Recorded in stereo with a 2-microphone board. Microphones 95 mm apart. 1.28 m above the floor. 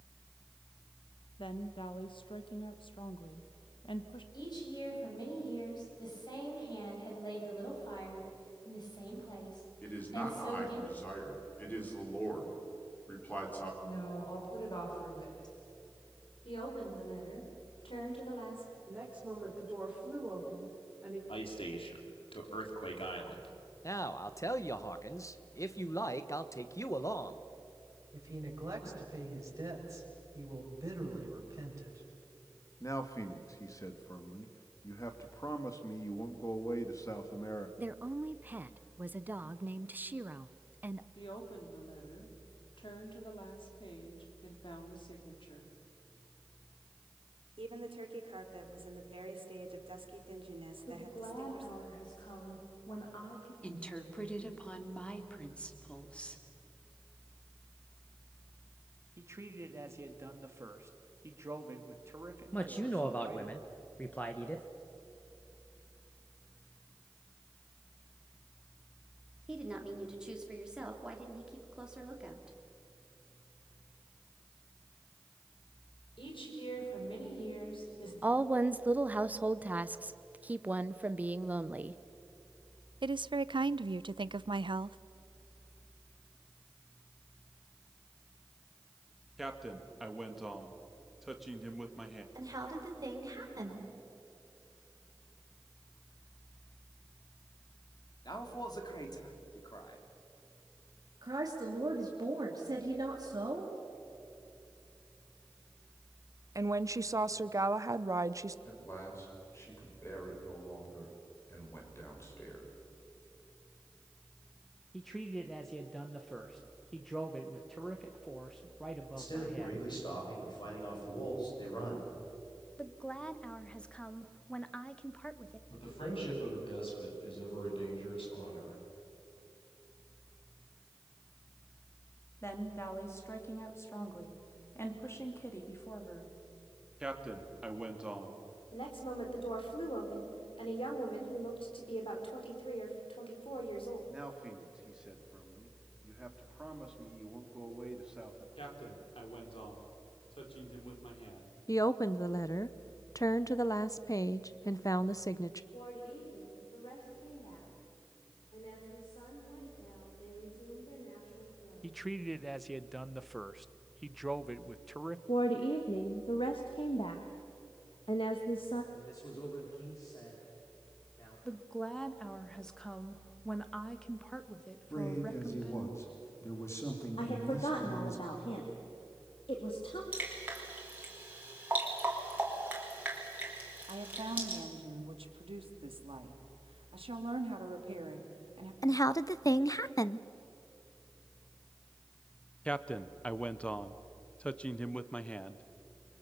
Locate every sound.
1.4 s a woman speaking: 65° left (ahead or behind), 1.1 m
4.3 s a woman speaking: 50° left (ahead or behind), 7 m
9.8 s a man speaking: 20° left (ahead or behind), 4 m
13.8 s a woman speaking: 50° left (ahead or behind), 5 m
16.4 s a woman speaking: 80° left, 5.5 m
18.9 s a woman speaking: 15° right (ahead or behind), 4 m
21.3 s a man speaking: 75° left (ahead or behind), 3.5 m
23.8 s a man speaking: 35° left (ahead or behind), 1.1 m
28.1 s a woman speaking: 35° right (ahead or behind), 5.5 m
32.8 s a man speaking: 35° left (ahead or behind), 1.5 m
37.8 s a woman speaking: 20° right (ahead or behind), 0.8 m
41.1 s a woman speaking: 60° left (ahead or behind), 3.5 m
47.6 s a woman speaking: 75° right (ahead or behind), 3 m
50.9 s a woman speaking: 55° left (ahead or behind), 4 m
53.6 s a woman speaking: 10° left (ahead or behind), 2.5 m
59.2 s a man speaking: 30° right (ahead or behind), 2.5 m
62.5 s a man speaking: 20° left (ahead or behind), 1.2 m
69.5 s a woman speaking: 10° right (ahead or behind), 2.5 m
76.2 s a woman speaking: 65° left (ahead or behind), 6.5 m
78.2 s a woman speaking: 15° right (ahead or behind), 0.7 m
83.0 s a woman speaking: 60° right (ahead or behind), 0.5 m
89.4 s a man speaking: centre (ahead or behind), 2 m
92.3 s a woman speaking: 40° right (ahead or behind), 4 m
98.2 s a man speaking: 45° left (ahead or behind), 3 m
101.2 s a woman speaking: 45° right (ahead or behind), 2.5 m
106.5 s a woman speaking: 35° right (ahead or behind), 0.8 m
108.7 s a man speaking: 30° left (ahead or behind), 6.5 m
114.9 s a man speaking: 5° left (ahead or behind), 1.4 m
119.1 s a man speaking: 55° left (ahead or behind), 8 m
122.8 s a woman speaking: 10° left (ahead or behind), 1.2 m
125.7 s a man speaking: 75° left (ahead or behind), 9.5 m
132.4 s a woman speaking: 30° left (ahead or behind), 3 m
137.0 s a man speaking: 10° right (ahead or behind), 2.5 m
138.7 s a woman speaking: 80° left, 4 m
144.1 s a man speaking: 10° right (ahead or behind), 3 m
148.6 s a man speaking: 85° left, 4 m
151.7 s a woman speaking: 40° left (ahead or behind), 0.7 m
155.7 s a woman speaking: 70° left (ahead or behind), 5.5 m
161.8 s a man speaking: centre (ahead or behind), 0.8 m
165.3 s a woman speaking: 75° left (ahead or behind), 1.4 m
168.9 s a man speaking: 40° left (ahead or behind), 4 m
171.4 s a woman speaking: 10° left (ahead or behind), 1.5 m
174.9 s a man speaking: 30° left (ahead or behind), 3 m
177.2 s a woman speaking: 80° left, 2.5 m
180.1 s dripping: 20° right (ahead or behind), 4.5 m
183.9 s a woman speaking: 85° right, 3 m
188.8 s a woman speaking: 40° left (ahead or behind), 0.6 m
192.7 s a man speaking: 15° left (ahead or behind), 0.8 m